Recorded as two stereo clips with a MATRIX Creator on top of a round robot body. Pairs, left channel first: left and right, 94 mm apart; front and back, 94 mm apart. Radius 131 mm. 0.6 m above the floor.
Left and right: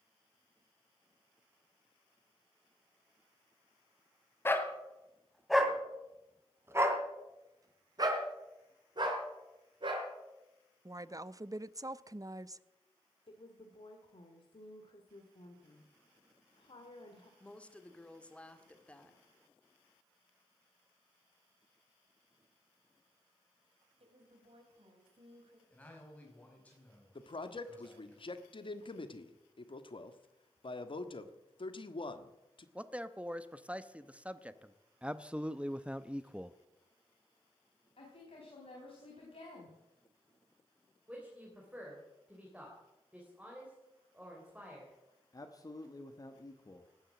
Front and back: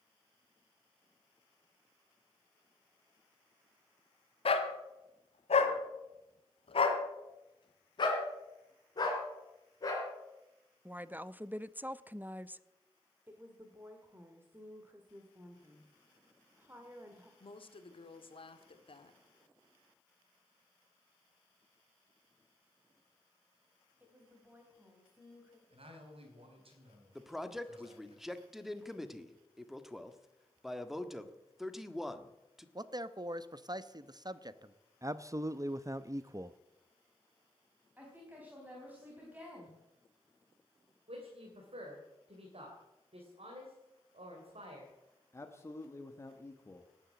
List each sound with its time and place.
4.5 s a dog barking: 25° left, 1.7 m; by 10.1 s 55° right, 4 m
10.8 s a woman speaking: 115° right, 0.7 m
13.3 s a woman speaking: 115° left, 1.9 m
17.4 s a woman speaking: 10° left, 2.0 m
24.0 s a woman speaking: 105° right, 4.5 m
25.7 s a man speaking: 165° left, 5 m
27.1 s a man speaking: 95° left, 1.5 m
32.8 s a man speaking: 160° right, 0.9 m
35.0 s a man speaking: 160° right, 0.7 m
38.0 s a woman speaking: 110° left, 4.5 m
41.1 s a man speaking: 170° right, 3.5 m
45.3 s a man speaking: 55° left, 1.5 m